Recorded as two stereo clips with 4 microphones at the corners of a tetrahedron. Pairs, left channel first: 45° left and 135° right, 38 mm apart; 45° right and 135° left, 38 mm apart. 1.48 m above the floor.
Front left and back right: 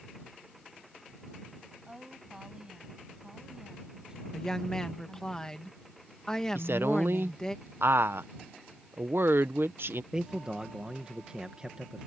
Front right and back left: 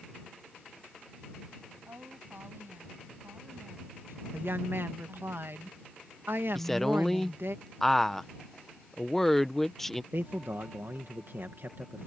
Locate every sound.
1.9 s a woman speaking: 155° left
4.3 s a woman speaking: 120° left
6.5 s a woman speaking: 125° right
10.1 s a man speaking: 155° left